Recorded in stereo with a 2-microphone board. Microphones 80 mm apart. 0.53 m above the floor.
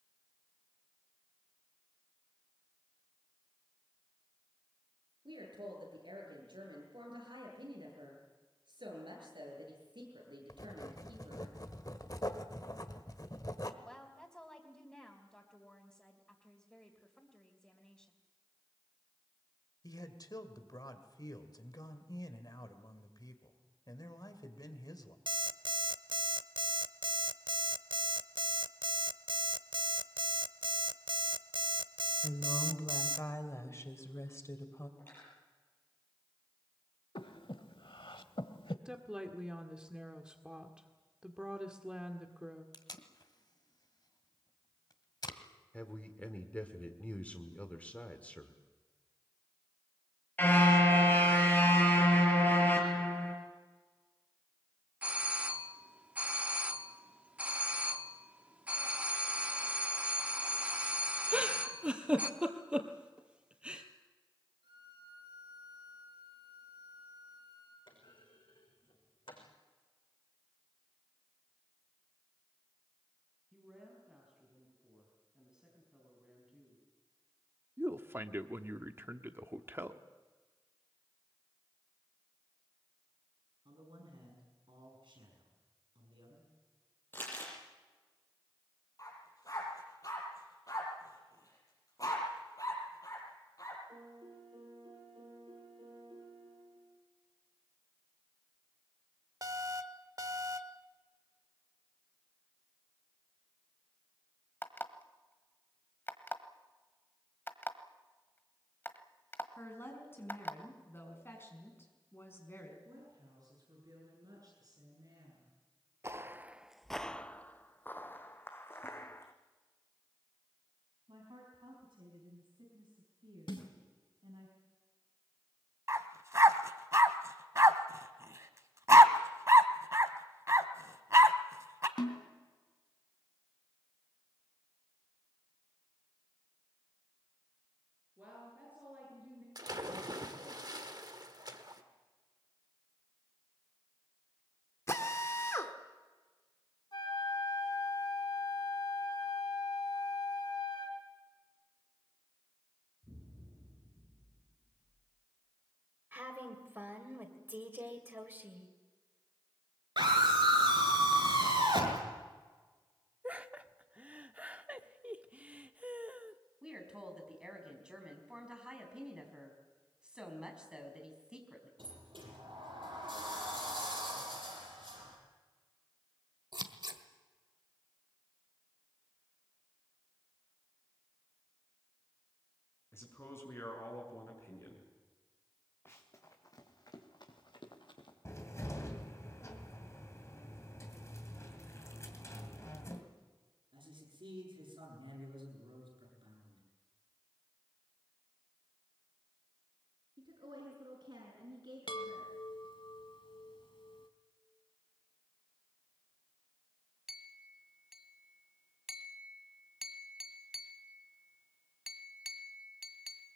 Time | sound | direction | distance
5.2 | a woman speaking | 75° right (ahead or behind) | 9 m
10.5 | writing | 45° left (ahead or behind) | 1.3 m
13.8 | a woman speaking | 15° left (ahead or behind) | 2.5 m
19.8 | a man speaking | 50° left (ahead or behind) | 2.5 m
25.3 | an alarm clock | 70° right (ahead or behind) | 0.7 m
32.2 | a woman speaking | 35° left (ahead or behind) | 3 m
35.0 | cutlery clinking | 25° left (ahead or behind) | 8.5 m
37.1 | breathing | 85° left | 1.0 m
38.9 | a woman speaking | 10° right (ahead or behind) | 1.7 m
42.7 | tape being pulled | 60° left (ahead or behind) | 1.5 m
45.7 | a man speaking | 20° left (ahead or behind) | 1.6 m
50.4 | a car horn | 20° left (ahead or behind) | 4.5 m
55.0 | a doorbell | 15° right (ahead or behind) | 1.1 m
61.3 | a giggle | 10° right (ahead or behind) | 2 m
64.6 | a violin | 70° right (ahead or behind) | 5.5 m
67.9 | a clunk | 85° left | 6 m
73.5 | a woman speaking | 10° right (ahead or behind) | 5 m
77.8 | a man speaking | 30° right (ahead or behind) | 1.0 m
83.7 | a man speaking | 75° right (ahead or behind) | 6.5 m
87.1 | crumpling | 25° left (ahead or behind) | 7 m
89.0 | a dog barking | 40° left (ahead or behind) | 6.5 m
93.9 | a piano | 80° right | 8.5 m
99.4 | an alarm | 45° right (ahead or behind) | 1.0 m
104.6 | an alarm clock | 25° left (ahead or behind) | 1.3 m
109.6 | a woman speaking | 25° left (ahead or behind) | 5.5 m
112.8 | a woman speaking | 50° right (ahead or behind) | 8.5 m
116.0 | footsteps | 35° right (ahead or behind) | 0.6 m
121.1 | a woman speaking | 75° right (ahead or behind) | 4 m
123.5 | a snare drum | 70° left (ahead or behind) | 4.5 m
125.9 | a dog barking | 35° right (ahead or behind) | 1.2 m
132.0 | a snare drum | 55° left (ahead or behind) | 3 m
138.2 | a woman speaking | 20° right (ahead or behind) | 9 m
139.6 | a splash | 50° right (ahead or behind) | 1.6 m
144.9 | a drill | 35° left (ahead or behind) | 1.6 m
146.9 | a flute | 55° left (ahead or behind) | 5 m
153.0 | an explosion | 30° right (ahead or behind) | 7.5 m
156.1 | a woman speaking | 25° right (ahead or behind) | 2.5 m
160.0 | a scream | 70° right (ahead or behind) | 6.5 m
163.2 | laughter | 20° right (ahead or behind) | 1.0 m
166.6 | a woman speaking | 10° right (ahead or behind) | 5 m
171.8 | a sliding door | 80° right | 7 m
176.5 | scissors | 65° right (ahead or behind) | 1.6 m
182.9 | a man speaking | 30° left (ahead or behind) | 6 m
185.8 | running footsteps | 25° left (ahead or behind) | 3 m
188.2 | a cupboard door | 35° left (ahead or behind) | 2.5 m
193.7 | a man speaking | 75° right (ahead or behind) | 9 m
200.2 | a woman speaking | 70° right (ahead or behind) | 6 m
201.9 | a chime | 85° left | 1.6 m
207.1 | a clink | 5° right (ahead or behind) | 2.0 m